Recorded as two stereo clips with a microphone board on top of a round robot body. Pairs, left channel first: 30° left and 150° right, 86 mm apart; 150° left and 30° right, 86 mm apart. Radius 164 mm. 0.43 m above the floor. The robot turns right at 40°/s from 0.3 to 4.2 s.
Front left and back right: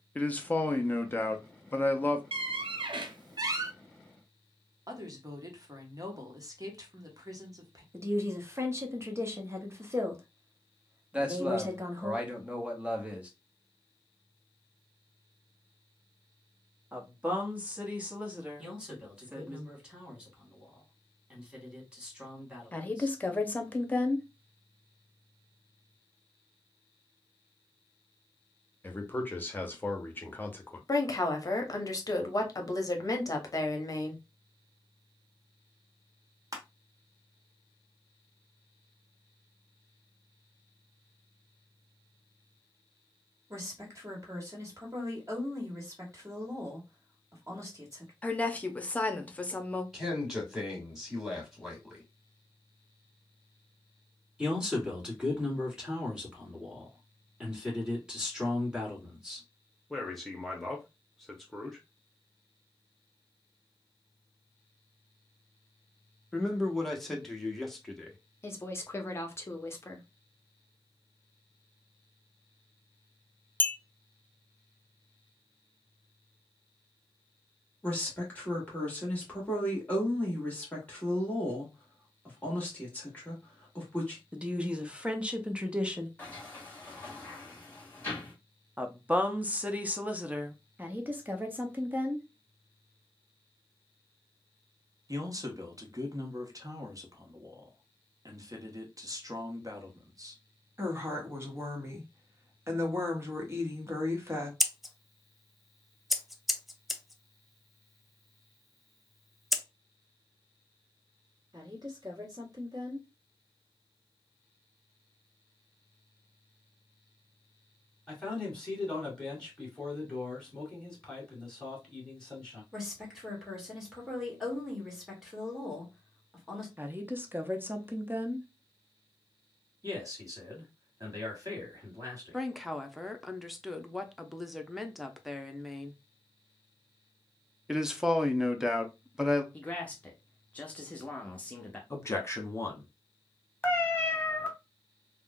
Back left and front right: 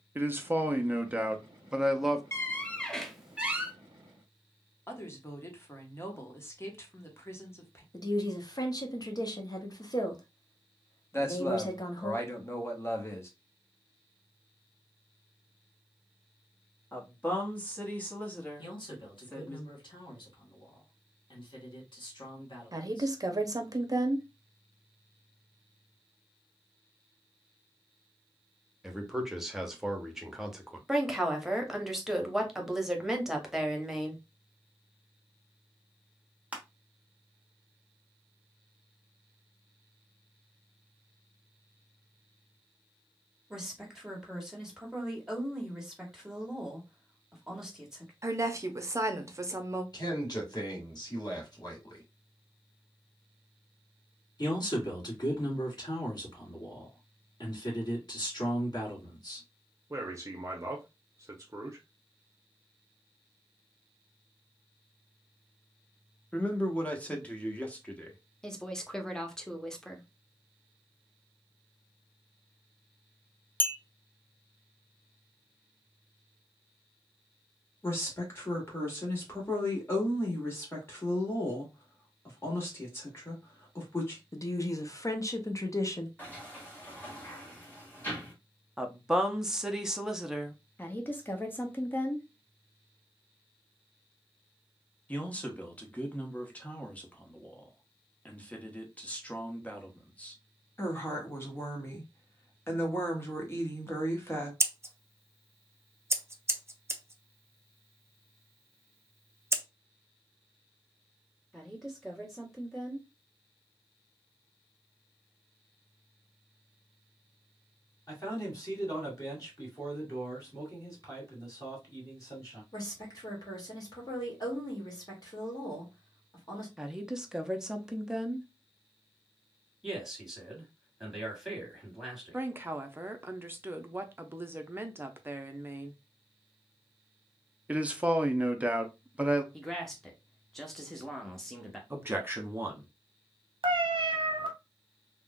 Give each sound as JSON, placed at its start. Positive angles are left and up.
{"t": 0.1, "sound": "a man speaking", "azimuth_deg": -15, "distance_m": 0.7}
{"t": 2.3, "sound": "a squeak", "azimuth_deg": -150, "distance_m": 0.5}
{"t": 4.9, "sound": "a woman speaking", "azimuth_deg": -165, "distance_m": 1.2}
{"t": 7.9, "sound": "a woman speaking", "azimuth_deg": 160, "distance_m": 1.0}
{"t": 11.1, "sound": "a man speaking", "azimuth_deg": 150, "distance_m": 1.1}
{"t": 16.9, "sound": "a woman speaking", "azimuth_deg": 175, "distance_m": 1.4}
{"t": 18.6, "sound": "a man speaking", "azimuth_deg": 130, "distance_m": 1.9}
{"t": 22.7, "sound": "a woman speaking", "azimuth_deg": -35, "distance_m": 0.8}
{"t": 28.8, "sound": "a man speaking", "azimuth_deg": 50, "distance_m": 1.0}
{"t": 30.9, "sound": "a woman speaking", "azimuth_deg": 55, "distance_m": 1.1}
{"t": 36.5, "sound": "crushing", "azimuth_deg": -105, "distance_m": 1.0}
{"t": 43.5, "sound": "a woman speaking", "azimuth_deg": -115, "distance_m": 1.7}
{"t": 48.2, "sound": "a woman speaking", "azimuth_deg": -30, "distance_m": 0.8}
{"t": 49.9, "sound": "a man speaking", "azimuth_deg": 120, "distance_m": 2.5}
{"t": 54.4, "sound": "a man speaking", "azimuth_deg": 130, "distance_m": 2.0}
{"t": 59.9, "sound": "a man speaking", "azimuth_deg": -55, "distance_m": 0.9}
{"t": 66.3, "sound": "a man speaking", "azimuth_deg": 110, "distance_m": 1.1}
{"t": 68.4, "sound": "a woman speaking", "azimuth_deg": 70, "distance_m": 0.9}
{"t": 73.6, "sound": "a clink", "azimuth_deg": 90, "distance_m": 0.6}
{"t": 77.8, "sound": "a woman speaking", "azimuth_deg": 100, "distance_m": 1.9}
{"t": 84.3, "sound": "a woman speaking", "azimuth_deg": 140, "distance_m": 0.8}
{"t": 86.2, "sound": "a sliding door", "azimuth_deg": 90, "distance_m": 1.8}
{"t": 88.8, "sound": "a woman speaking", "azimuth_deg": -105, "distance_m": 0.8}
{"t": 90.8, "sound": "a woman speaking", "azimuth_deg": 180, "distance_m": 0.8}
{"t": 95.1, "sound": "a man speaking", "azimuth_deg": -145, "distance_m": 1.1}
{"t": 100.8, "sound": "a woman speaking", "azimuth_deg": 180, "distance_m": 1.4}
{"t": 104.6, "sound": "scissors", "azimuth_deg": -65, "distance_m": 0.7}
{"t": 111.5, "sound": "a woman speaking", "azimuth_deg": -120, "distance_m": 1.4}
{"t": 118.1, "sound": "a man speaking", "azimuth_deg": 110, "distance_m": 2.5}
{"t": 122.7, "sound": "a woman speaking", "azimuth_deg": 125, "distance_m": 1.7}
{"t": 126.8, "sound": "a woman speaking", "azimuth_deg": -110, "distance_m": 0.8}
{"t": 129.8, "sound": "a man speaking", "azimuth_deg": -115, "distance_m": 1.9}
{"t": 132.3, "sound": "a woman speaking", "azimuth_deg": -65, "distance_m": 0.8}
{"t": 137.7, "sound": "a man speaking", "azimuth_deg": -75, "distance_m": 0.7}
{"t": 139.5, "sound": "a man speaking", "azimuth_deg": 70, "distance_m": 0.9}
{"t": 141.9, "sound": "a man speaking", "azimuth_deg": 10, "distance_m": 1.2}
{"t": 143.6, "sound": "a cat meowing", "azimuth_deg": -40, "distance_m": 0.9}